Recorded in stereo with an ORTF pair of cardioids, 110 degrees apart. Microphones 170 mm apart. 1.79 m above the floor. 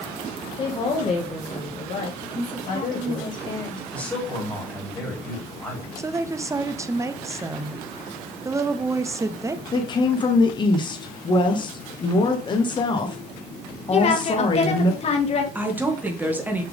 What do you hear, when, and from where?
0.6 s a woman speaking: 35° left, 1.8 m; by 3.2 s 50° left, 3 m
2.2 s a woman speaking: 30° left, 4 m
3.9 s a man speaking: 10° left, 4.5 m
6.0 s a woman speaking: 20° right, 0.9 m
9.7 s a woman speaking: 30° left, 1.3 m
13.9 s a woman speaking: 40° left, 1.9 m
15.6 s a woman speaking: 10° right, 2 m